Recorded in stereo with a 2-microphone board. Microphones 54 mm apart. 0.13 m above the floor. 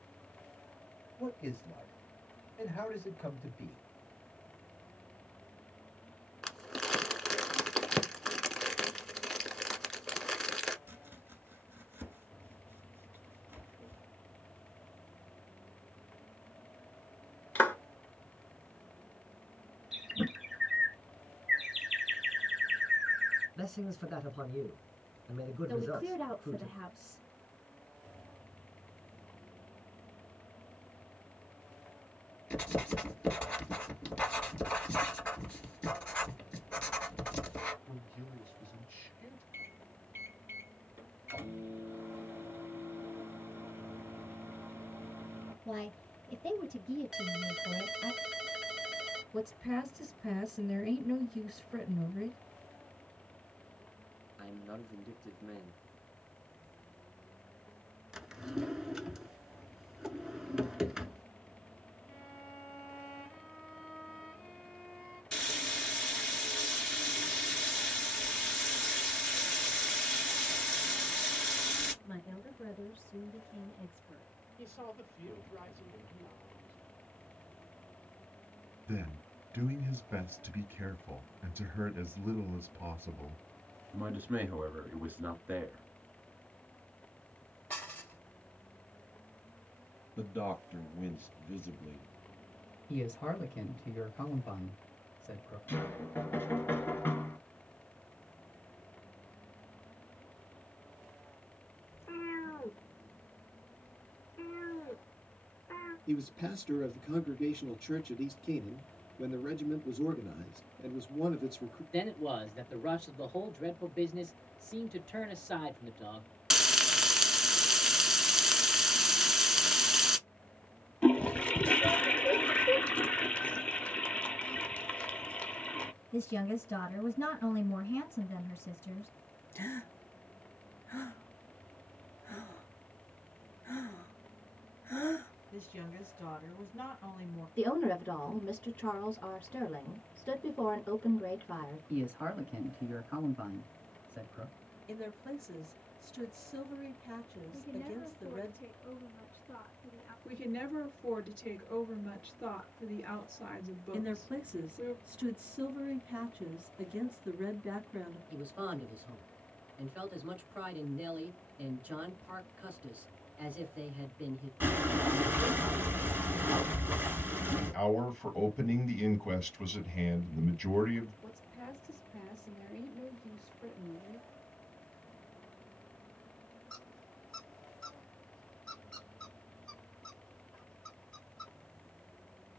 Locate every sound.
1.2 s a man speaking: 30° left (ahead or behind), 2.5 m
6.4 s crumpling: 5° left (ahead or behind), 0.9 m
10.9 s chopping: 45° right (ahead or behind), 1.0 m
17.6 s a clap: 30° left (ahead or behind), 1.2 m
19.9 s a bird: 10° right (ahead or behind), 0.9 m
23.6 s a man speaking: centre (ahead or behind), 1.7 m
25.7 s a woman speaking: 5° right (ahead or behind), 1.3 m
32.5 s writing: 20° left (ahead or behind), 1.8 m
37.9 s a man speaking: 25° left (ahead or behind), 2.5 m
39.5 s a microwave: 45° right (ahead or behind), 1.3 m
45.6 s a woman speaking: 5° left (ahead or behind), 2 m
47.1 s a ringtone: 10° right (ahead or behind), 0.7 m
49.3 s a woman speaking: 5° right (ahead or behind), 1.2 m
54.4 s a man speaking: 5° left (ahead or behind), 1.5 m
58.1 s a drawer: 10° right (ahead or behind), 0.5 m
62.1 s a violin: 5° right (ahead or behind), 2.0 m
65.3 s frying: 15° left (ahead or behind), 1.5 m
72.0 s a woman speaking: 25° left (ahead or behind), 1.9 m
74.6 s a woman speaking: 30° left (ahead or behind), 2 m
78.9 s a man speaking: 35° right (ahead or behind), 1.5 m
83.9 s a man speaking: 35° right (ahead or behind), 1.2 m
87.7 s dishes clattering: 30° left (ahead or behind), 1.8 m
90.2 s a man speaking: 40° left (ahead or behind), 2.5 m
92.9 s a man speaking: 25° left (ahead or behind), 2.5 m
95.7 s knocking: 40° left (ahead or behind), 1.2 m
101.9 s a cat meowing: 50° left (ahead or behind), 0.7 m
106.1 s a man speaking: 5° left (ahead or behind), 2.5 m
111.9 s a man speaking: 15° left (ahead or behind), 2.0 m
116.5 s frying: 10° right (ahead or behind), 0.6 m
121.0 s a toilet flushing: 20° left (ahead or behind), 0.5 m
126.1 s a woman speaking: 45° left (ahead or behind), 2.5 m
129.5 s a gasp: 50° left (ahead or behind), 0.9 m
135.5 s a woman speaking: 35° left (ahead or behind), 2.5 m
137.6 s a woman speaking: 25° left (ahead or behind), 1.3 m
141.9 s a man speaking: 25° right (ahead or behind), 1.5 m
144.9 s a woman speaking: 10° left (ahead or behind), 2.5 m
147.5 s a woman speaking: 35° left (ahead or behind), 2.5 m
150.2 s a woman speaking: 20° left (ahead or behind), 2 m
153.9 s a woman speaking: 25° right (ahead or behind), 1.6 m
158.3 s a man speaking: 30° right (ahead or behind), 1.6 m
164.6 s breathing: 40° right (ahead or behind), 1.5 m
167.6 s a man speaking: 10° left (ahead or behind), 2.5 m
171.2 s a woman speaking: 15° left (ahead or behind), 2 m
176.7 s a squeak: 15° left (ahead or behind), 2.0 m